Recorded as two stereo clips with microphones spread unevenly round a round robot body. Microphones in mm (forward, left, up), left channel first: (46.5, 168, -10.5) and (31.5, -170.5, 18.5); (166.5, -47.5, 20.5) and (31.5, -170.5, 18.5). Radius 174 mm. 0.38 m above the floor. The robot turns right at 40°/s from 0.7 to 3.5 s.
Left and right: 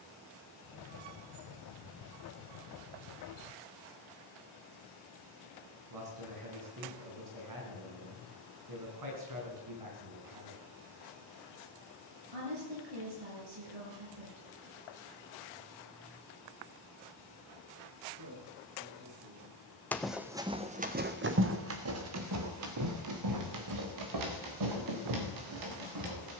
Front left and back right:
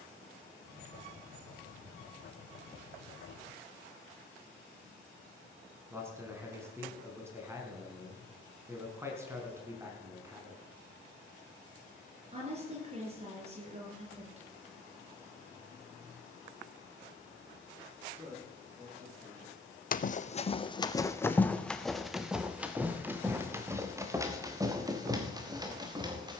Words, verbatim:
Master had his feet over to Island earlier. They were quite struggling to be back in their cabin. Honestly, Krista, I see your own happening.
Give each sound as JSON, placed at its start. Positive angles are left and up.
{"t": 5.9, "sound": "a man speaking", "azimuth_deg": -60, "distance_m": 4.5}
{"t": 12.3, "sound": "a woman speaking", "azimuth_deg": -80, "distance_m": 7.5}
{"t": 18.2, "sound": "a man speaking", "azimuth_deg": -65, "distance_m": 7.5}
{"t": 19.9, "sound": "running footsteps", "azimuth_deg": 0, "distance_m": 1.2}